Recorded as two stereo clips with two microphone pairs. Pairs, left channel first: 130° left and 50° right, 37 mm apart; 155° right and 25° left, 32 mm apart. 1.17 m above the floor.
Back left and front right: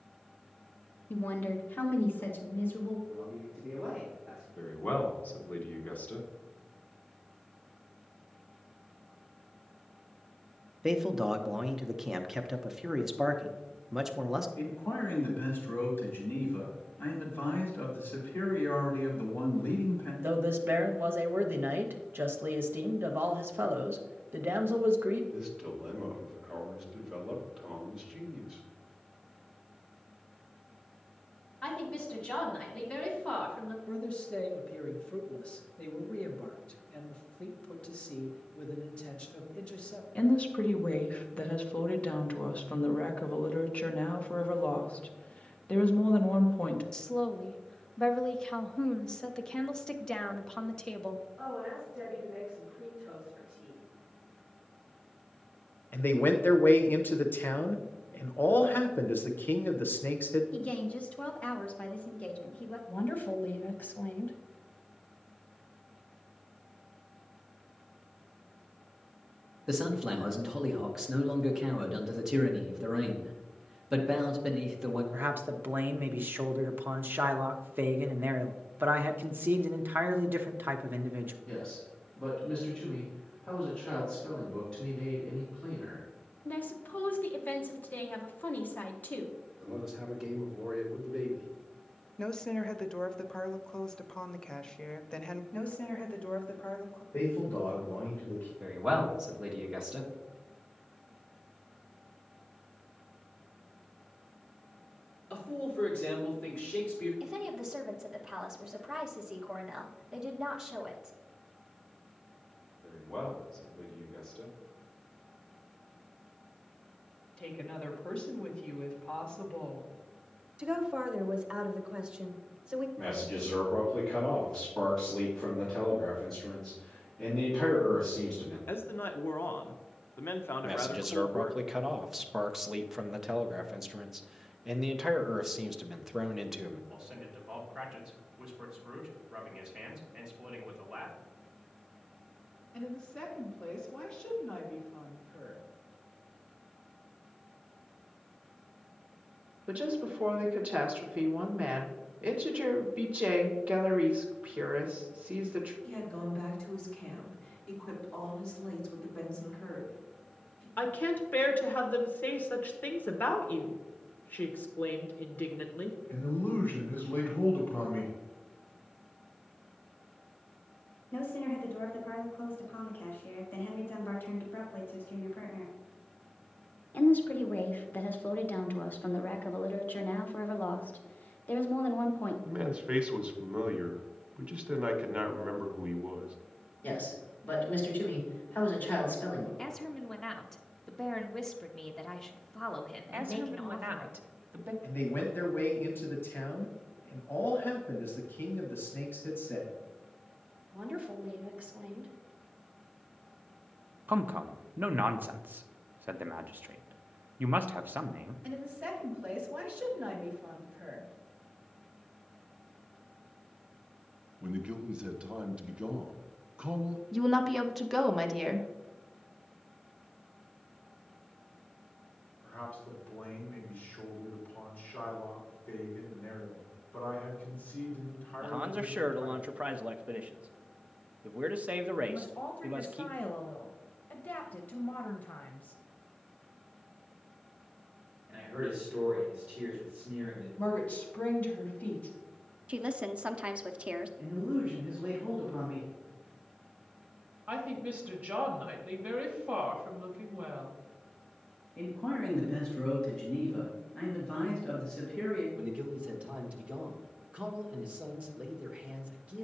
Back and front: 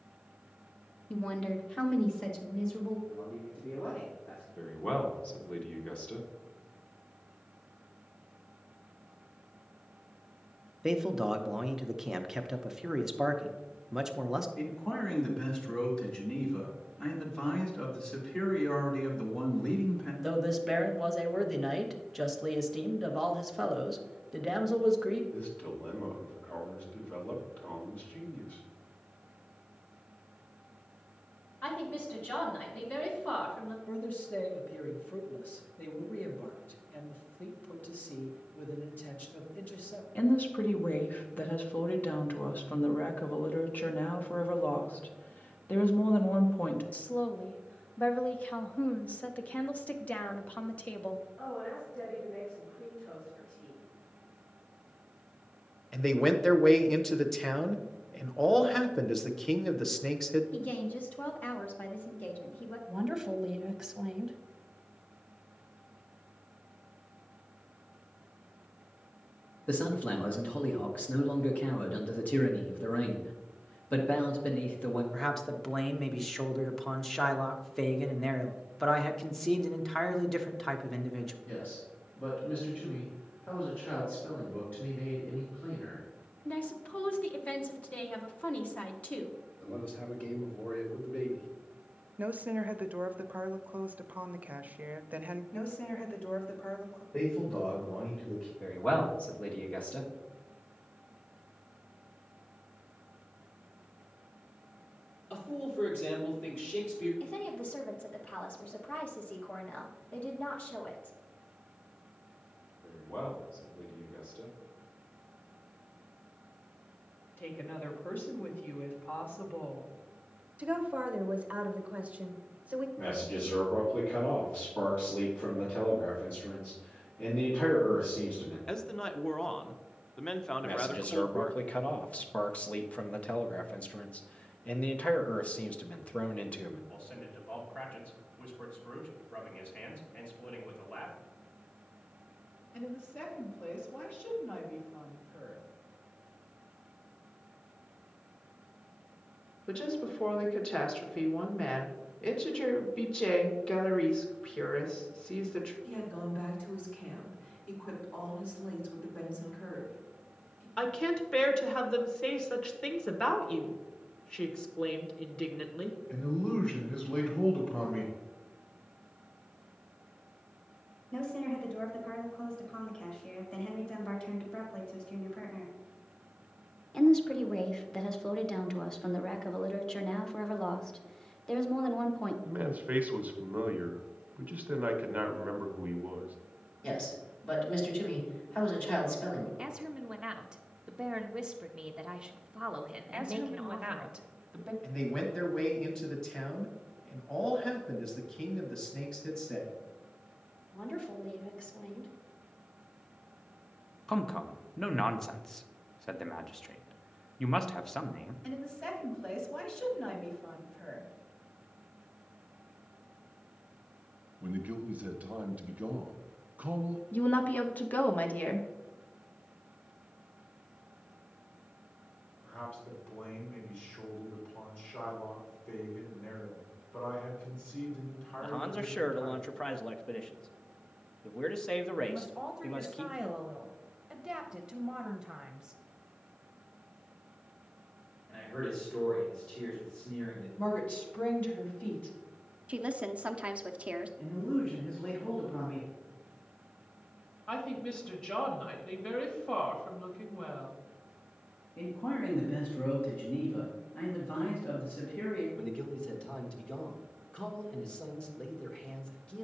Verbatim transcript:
He wondered how many such miserable people needed to be away. That's Very well, said Lady Augusta. Faithful Dog belonging to the camp kept up a furious barking, much more lustily. Inquiring the best road to Geneva, I am advised of the superiority of the one leading pen. Though this baron was a worthy knight, justly esteemed of all his fellows, the damsel was grieved. This dilemma of ours developed Tom's genius. I think Mister John Knightley very far from a further stay appearing fruitless, they were re-embarked, and the fleet put to sea with an intention of intercepting. In this pretty waif that has floated down to us from the wreck of a literature now forever lost, there is more than one point. Slowly, Beverly Calhoun set the candlestick down upon the table. Oh, and ask Debbie to make some cream toast for tea. And they went their way into the town, and all happened as the king of the snakes had. He gained just twelve hours by this engagement. He was wonderful, Lita exclaimed. The sunflowers and hollyhocks no longer cowered under the tyranny of the rain, but bowed beneath the wind. Perhaps the blame may be shouldered upon Shylock, Fagin, and their, but I had conceived an entirely different type of individual. Yes, but Mister Toomey, how is a child's spelling book to be made any plainer? And I suppose the events of today have a funny side, too. Let us have a game of laureate with the baby. No sooner had the door of the parlor closed upon the cashier than had no sooner had the door of the parlor closed. Faithful Dog belonging to the. Very well, said Lady Augusta. A fool, for example, thinks Shakespeare. If any of the servants at the palace were surprised to see Cornell, they did not show it. Very well, said Lady Augusta. Take another person with you if possible. To go farther was out of the question, so we... Messages are abruptly cut off, sparks leap from the telegraph instruments, and the entire earth seems to be... As the night wore on, the men found it rather cool... Messages are abruptly cut off, sparks leap from the telegraph instruments, and the entire earth seems to have been thrown into him. We'll send it to Bob Cratchit's, whispered Scrooge, rubbing his hands and splitting with a laugh. And in the second place, why shouldn't I be fond of her? But just before the catastrophe, one man, Integer Vijay Gallery's purist, seized the... Tr he had gone back to his camp, equipped all his slates with the Benson curve. I can't bear to have them say such things about you, she exclaimed indignantly. An illusion has laid hold upon me. No sooner had the door of the parlor closed upon the cashier than Henry Dunbar turned abruptly to his junior partner. In this pretty waif that has floated down to us from the wreck of a literature now forever lost, there is more than one point. The man's face was familiar, but just then I could not remember who he was. Yes, but Mister Toomey, how was a child spelling? As Herman went out, the Baron whispered me that I should follow him and As make Herman an went out. And they went their way into the town, and all happened as the king of the snakes had said. Wonderful, Lita exclaimed. Come, come, no nonsense, said the magistrate. You must have some name. And in the second place, why shouldn't I be fond of her? When the Gildeys had time to be gone, Connell... You will not be able to go, my dear. Perhaps the blame may be shouldered upon Shylock, Fagin, and Narrow, but I had conceived an entirely... The Hans are sure to launch reprisal expeditions. If we're to save the race, we must alter we must your keep... style a little. Adapt it to modern times. And I heard a story, its tears with sneering. Margaret sprang to her feet. She listened, sometimes with tears. An illusion has laid hold upon me. I think Mister John Knightley very far from looking well. Inquiring the best road to Geneva, I am advised of the superior... When the Gildeys had time to be gone, Connell and his sons laid their hands again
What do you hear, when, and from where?
1.1 s a woman speaking: 155° left, 0.5 m; by 3.0 s 150° left, 1.7 m
3.1 s a man speaking: 135° right, 2 m
4.6 s a man speaking: 165° left, 1.3 m
10.8 s a man speaking: 5° right, 0.6 m
14.6 s a man speaking: 155° left, 2.5 m
20.2 s a man speaking: 65° right, 0.9 m
25.3 s a man speaking: 125° right, 2 m
31.6 s a woman speaking: 165° right, 2.5 m
33.9 s a man speaking: 170° right, 1.3 m
40.1 s a woman speaking: 175° right, 0.9 m
46.9 s a woman speaking: 160° right, 0.7 m
51.4 s a woman speaking: 110° right, 3.5 m
55.9 s a man speaking: 125° left, 0.7 m
60.5 s a woman speaking: 175° right, 1.0 m
62.9 s a woman speaking: 105° left, 0.7 m
69.7 s a man speaking: 125° right, 1.4 m
75.1 s a man speaking: 75° right, 0.7 m
81.5 s a man speaking: 165° right, 2.5 m
86.5 s a woman speaking: 165° left, 1.0 m
89.6 s a man speaking: 125° right, 3.5 m
92.2 s a woman speaking: 55° left, 0.5 m
95.5 s a woman speaking: straight behind, 1.1 m
97.1 s a man speaking: 160° left, 2.0 m
98.6 s a man speaking: 115° right, 1.8 m
105.3 s a man speaking: straight behind, 3.5 m
107.2 s a woman speaking: 120° right, 1.4 m
112.8 s a man speaking: 150° right, 3.5 m
117.4 s a woman speaking: 165° right, 1.7 m
120.6 s a woman speaking: 5° left, 0.9 m
123.0 s a man speaking: 150° right, 2.5 m
128.7 s a man speaking: 135° left, 0.5 m
130.6 s a man speaking: 125° right, 0.7 m
136.9 s a man speaking: 115° right, 1.9 m
142.7 s a woman speaking: 160° right, 2 m
149.7 s a woman speaking: 95° right, 1.3 m
155.8 s a woman speaking: 160° right, 3.5 m
160.8 s a woman speaking: 145° left, 1.1 m
166.1 s a man speaking: 155° left, 3.5 m
171.1 s a woman speaking: 150° left, 1.5 m
176.9 s a woman speaking: 135° left, 0.8 m
182.4 s a man speaking: straight ahead, 0.9 m
186.8 s a man speaking: 170° left, 3 m
189.6 s a woman speaking: 50° left, 0.5 m
193.1 s a woman speaking: 30° right, 0.8 m
194.8 s a man speaking: 140° left, 1.4 m
200.7 s a woman speaking: 105° right, 1.5 m
204.1 s a man speaking: 75° right, 0.6 m
208.4 s a woman speaking: 95° right, 1.8 m
214.4 s a man speaking: straight ahead, 0.9 m
217.1 s a woman speaking: 135° right, 0.8 m
222.4 s a man speaking: 175° left, 3.5 m
228.4 s a man speaking: 90° right, 0.5 m
232.1 s a woman speaking: 100° left, 0.7 m
238.3 s a man speaking: 110° right, 2.5 m
240.6 s a woman speaking: 175° left, 1.8 m
242.7 s a woman speaking: 5° right, 0.5 m
244.2 s a man speaking: 95° right, 2 m
247.5 s a woman speaking: 95° right, 1.6 m
251.8 s a man speaking: 155° right, 1.5 m
255.6 s a man speaking: 100° right, 1.4 m